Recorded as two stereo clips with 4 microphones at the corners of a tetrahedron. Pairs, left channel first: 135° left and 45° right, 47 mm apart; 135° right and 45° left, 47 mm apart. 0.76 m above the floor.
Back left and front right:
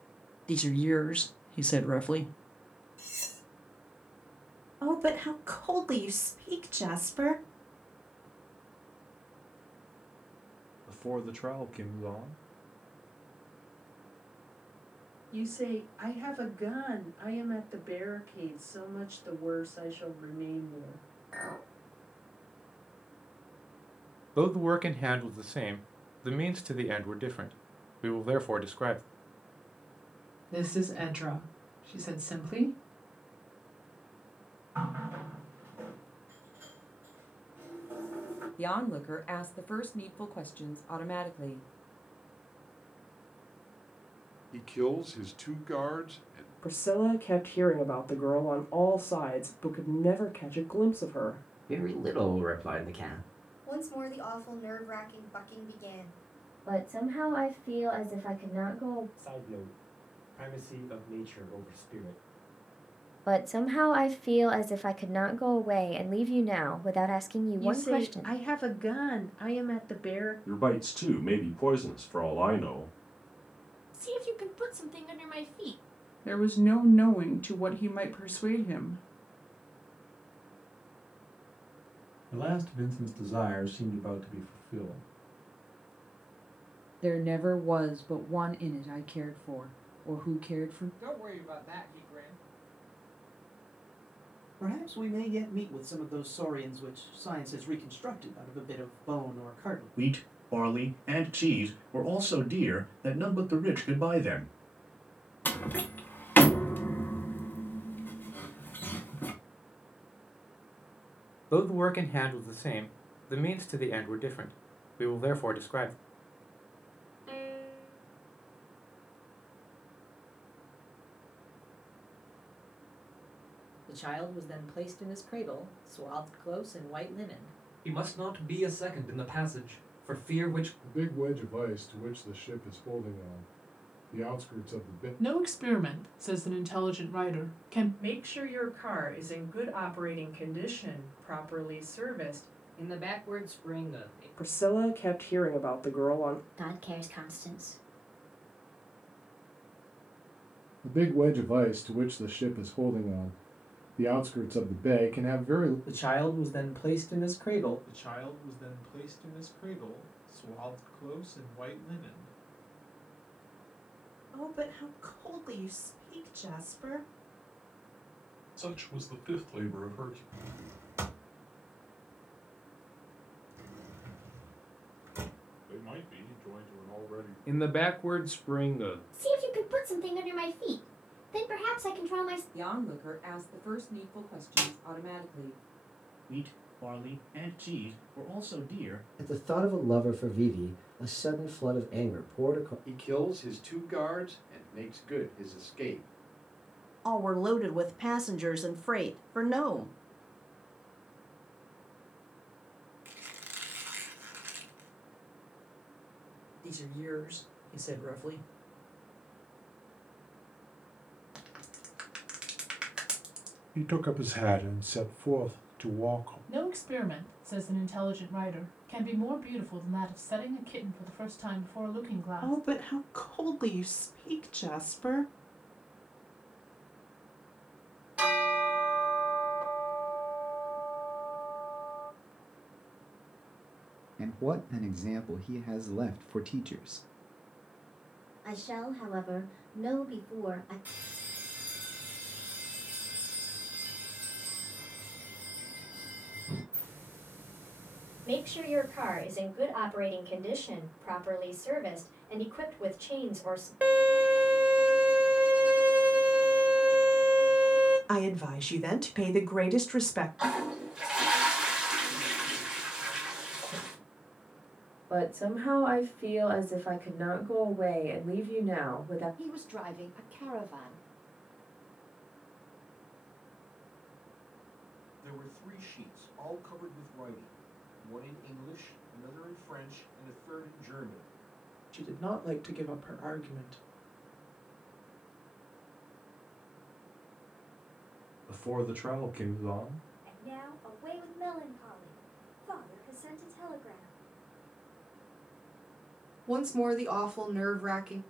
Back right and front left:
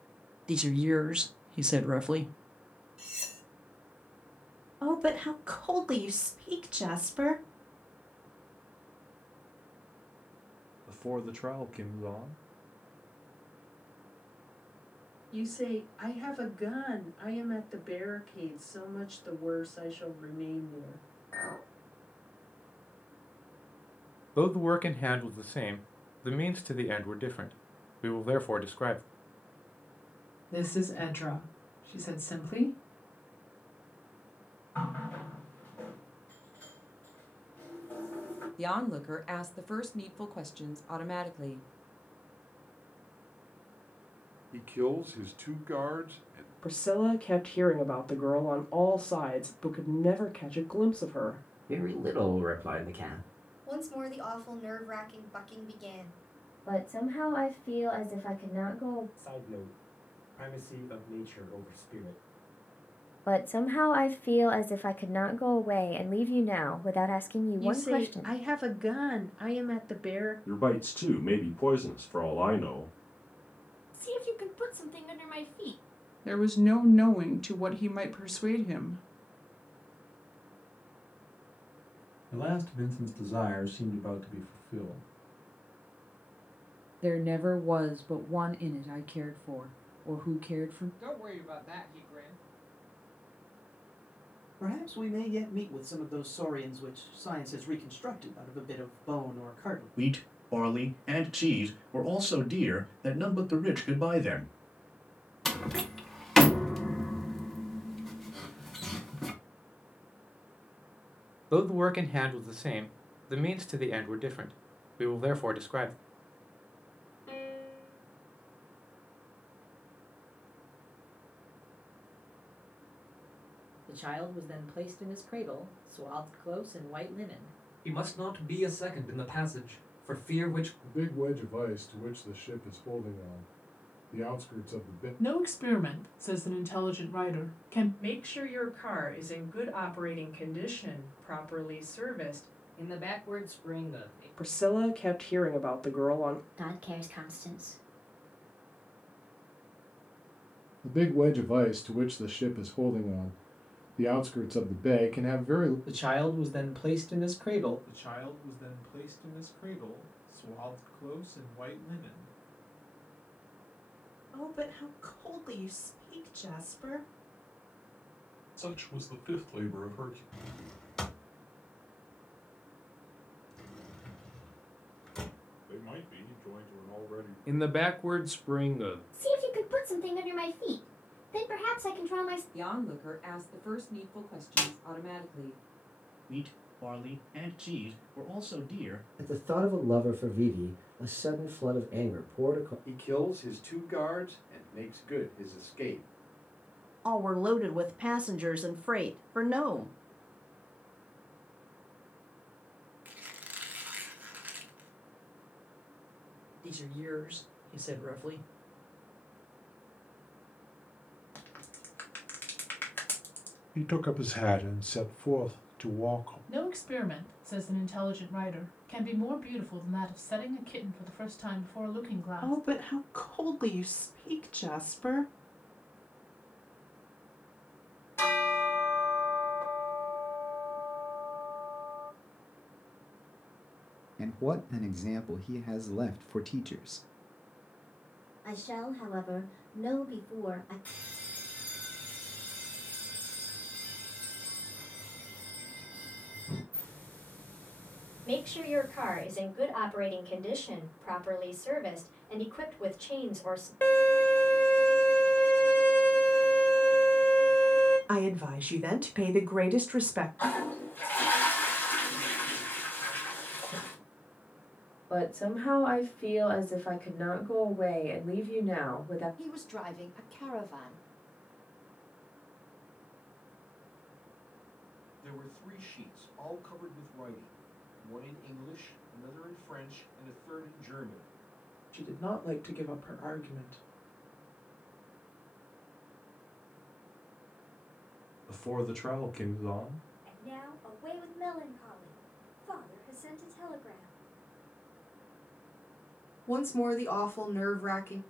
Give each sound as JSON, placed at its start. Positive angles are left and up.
{"t": 0.5, "sound": "a woman speaking", "azimuth_deg": 100, "distance_m": 0.6}
{"t": 3.0, "sound": "cutlery clinking", "azimuth_deg": -25, "distance_m": 2.0}
{"t": 4.8, "sound": "a woman speaking", "azimuth_deg": -20, "distance_m": 1.4}
{"t": 10.9, "sound": "a man speaking", "azimuth_deg": 0, "distance_m": 0.6}
{"t": 15.3, "sound": "a woman speaking", "azimuth_deg": -50, "distance_m": 2.5}
{"t": 21.3, "sound": "a clink", "azimuth_deg": -120, "distance_m": 1.9}
{"t": 24.4, "sound": "a man speaking", "azimuth_deg": -105, "distance_m": 0.6}
{"t": 30.5, "sound": "a woman speaking", "azimuth_deg": -110, "distance_m": 1.7}
{"t": 34.8, "sound": "a running tap", "azimuth_deg": -80, "distance_m": 2.5}
{"t": 38.6, "sound": "a woman speaking", "azimuth_deg": 150, "distance_m": 0.7}
{"t": 44.5, "sound": "a man speaking", "azimuth_deg": 50, "distance_m": 0.6}
{"t": 46.6, "sound": "a woman speaking", "azimuth_deg": 165, "distance_m": 0.9}
{"t": 51.7, "sound": "a man speaking", "azimuth_deg": 30, "distance_m": 0.9}
{"t": 53.7, "sound": "a woman speaking", "azimuth_deg": 140, "distance_m": 1.3}
{"t": 56.7, "sound": "a woman speaking", "azimuth_deg": -85, "distance_m": 1.5}
{"t": 59.2, "sound": "a man speaking", "azimuth_deg": -105, "distance_m": 2.5}
{"t": 63.3, "sound": "a woman speaking", "azimuth_deg": -140, "distance_m": 0.5}
{"t": 67.6, "sound": "a woman speaking", "azimuth_deg": 105, "distance_m": 0.7}
{"t": 70.5, "sound": "a man speaking", "azimuth_deg": -145, "distance_m": 0.9}
{"t": 73.9, "sound": "a woman speaking", "azimuth_deg": -110, "distance_m": 1.0}
{"t": 76.2, "sound": "a woman speaking", "azimuth_deg": 145, "distance_m": 0.8}
{"t": 82.3, "sound": "a man speaking", "azimuth_deg": -105, "distance_m": 3.0}
{"t": 87.0, "sound": "a woman speaking", "azimuth_deg": 10, "distance_m": 0.7}
{"t": 91.0, "sound": "a woman speaking", "azimuth_deg": -20, "distance_m": 1.7}
{"t": 94.6, "sound": "a man speaking", "azimuth_deg": -75, "distance_m": 2.5}
{"t": 100.0, "sound": "a man speaking", "azimuth_deg": -35, "distance_m": 1.4}
{"t": 105.5, "sound": "a door slam", "azimuth_deg": 145, "distance_m": 0.7}
{"t": 111.5, "sound": "a man speaking", "azimuth_deg": 115, "distance_m": 0.8}
{"t": 117.3, "sound": "a piano", "azimuth_deg": -105, "distance_m": 2.5}
{"t": 123.9, "sound": "a man speaking", "azimuth_deg": 50, "distance_m": 0.9}
{"t": 127.8, "sound": "a man speaking", "azimuth_deg": -95, "distance_m": 1.9}
{"t": 130.8, "sound": "a man speaking", "azimuth_deg": -100, "distance_m": 2.0}
{"t": 135.2, "sound": "a woman speaking", "azimuth_deg": -125, "distance_m": 1.2}
{"t": 138.0, "sound": "a woman speaking", "azimuth_deg": -75, "distance_m": 3.0}
{"t": 142.8, "sound": "a man speaking", "azimuth_deg": -100, "distance_m": 2.0}
{"t": 144.4, "sound": "a woman speaking", "azimuth_deg": 155, "distance_m": 1.0}
{"t": 146.6, "sound": "a woman speaking", "azimuth_deg": -10, "distance_m": 1.8}
{"t": 150.8, "sound": "a man speaking", "azimuth_deg": -40, "distance_m": 0.6}
{"t": 155.9, "sound": "a man speaking", "azimuth_deg": 140, "distance_m": 1.2}
{"t": 157.9, "sound": "a man speaking", "azimuth_deg": -155, "distance_m": 1.6}
{"t": 164.3, "sound": "a woman speaking", "azimuth_deg": -80, "distance_m": 3.0}
{"t": 168.6, "sound": "a man speaking", "azimuth_deg": -105, "distance_m": 3.0}
{"t": 170.3, "sound": "a drawer", "azimuth_deg": -60, "distance_m": 0.7}
{"t": 175.7, "sound": "a man speaking", "azimuth_deg": -110, "distance_m": 3.0}
{"t": 177.5, "sound": "a man speaking", "azimuth_deg": 125, "distance_m": 0.6}
{"t": 179.1, "sound": "a woman speaking", "azimuth_deg": -125, "distance_m": 1.1}
{"t": 182.5, "sound": "a woman speaking", "azimuth_deg": -45, "distance_m": 2.5}
{"t": 184.6, "sound": "a snare drum", "azimuth_deg": -80, "distance_m": 1.4}
{"t": 186.3, "sound": "a man speaking", "azimuth_deg": -20, "distance_m": 1.0}
{"t": 189.2, "sound": "a man speaking", "azimuth_deg": 25, "distance_m": 1.0}
{"t": 192.8, "sound": "a man speaking", "azimuth_deg": -120, "distance_m": 1.8}
{"t": 197.1, "sound": "a woman speaking", "azimuth_deg": 20, "distance_m": 0.7}
{"t": 203.1, "sound": "a squeak", "azimuth_deg": -5, "distance_m": 0.8}
{"t": 206.6, "sound": "a woman speaking", "azimuth_deg": -15, "distance_m": 2.0}
{"t": 211.3, "sound": "a crack", "azimuth_deg": -110, "distance_m": 1.2}
{"t": 213.8, "sound": "a man speaking", "azimuth_deg": -80, "distance_m": 0.8}
{"t": 216.5, "sound": "a woman speaking", "azimuth_deg": -70, "distance_m": 3.5}
{"t": 222.4, "sound": "a woman speaking", "azimuth_deg": -175, "distance_m": 1.0}
{"t": 228.2, "sound": "a bell", "azimuth_deg": -105, "distance_m": 3.0}
{"t": 234.2, "sound": "a man speaking", "azimuth_deg": -65, "distance_m": 0.5}
{"t": 238.4, "sound": "a woman speaking", "azimuth_deg": -115, "distance_m": 2.0}
{"t": 240.8, "sound": "a bell", "azimuth_deg": -85, "distance_m": 1.6}
{"t": 246.7, "sound": "a hiss", "azimuth_deg": -80, "distance_m": 1.8}
{"t": 248.2, "sound": "a woman speaking", "azimuth_deg": -75, "distance_m": 3.0}
{"t": 253.8, "sound": "a violin", "azimuth_deg": -95, "distance_m": 0.9}
{"t": 258.1, "sound": "a woman speaking", "azimuth_deg": 70, "distance_m": 1.0}
{"t": 260.4, "sound": "a toilet flushing", "azimuth_deg": -115, "distance_m": 1.1}
{"t": 265.1, "sound": "a woman speaking", "azimuth_deg": -75, "distance_m": 1.8}
{"t": 269.4, "sound": "a woman speaking", "azimuth_deg": -60, "distance_m": 1.1}
{"t": 275.2, "sound": "a man speaking", "azimuth_deg": -60, "distance_m": 3.0}
{"t": 281.9, "sound": "a woman speaking", "azimuth_deg": -135, "distance_m": 1.9}
{"t": 288.5, "sound": "a man speaking", "azimuth_deg": -60, "distance_m": 1.2}
{"t": 290.2, "sound": "a woman speaking", "azimuth_deg": -80, "distance_m": 3.0}
{"t": 296.5, "sound": "a woman speaking", "azimuth_deg": -120, "distance_m": 1.4}